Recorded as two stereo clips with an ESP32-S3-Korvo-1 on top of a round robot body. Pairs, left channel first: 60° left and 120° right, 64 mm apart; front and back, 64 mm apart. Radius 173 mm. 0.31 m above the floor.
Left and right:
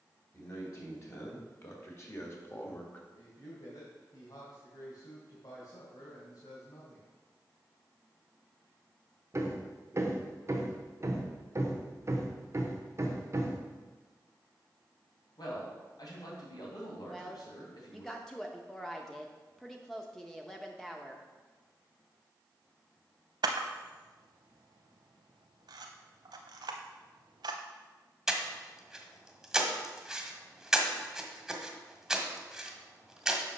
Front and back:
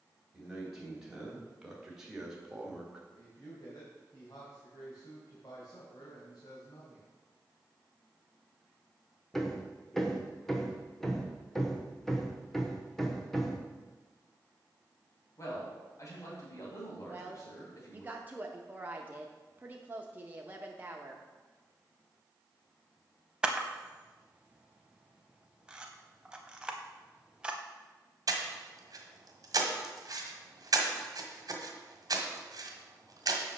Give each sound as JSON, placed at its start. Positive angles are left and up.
{"t": 0.3, "sound": "a man speaking", "azimuth_deg": 95, "distance_m": 3.0}
{"t": 3.1, "sound": "a man speaking", "azimuth_deg": 40, "distance_m": 2.5}
{"t": 9.3, "sound": "hammering", "azimuth_deg": -85, "distance_m": 1.3}
{"t": 15.4, "sound": "a man speaking", "azimuth_deg": 45, "distance_m": 3.0}
{"t": 17.1, "sound": "a woman speaking", "azimuth_deg": 140, "distance_m": 1.0}
{"t": 23.4, "sound": "a camera shutter", "azimuth_deg": -100, "distance_m": 0.5}
{"t": 28.3, "sound": "breathing", "azimuth_deg": 155, "distance_m": 1.3}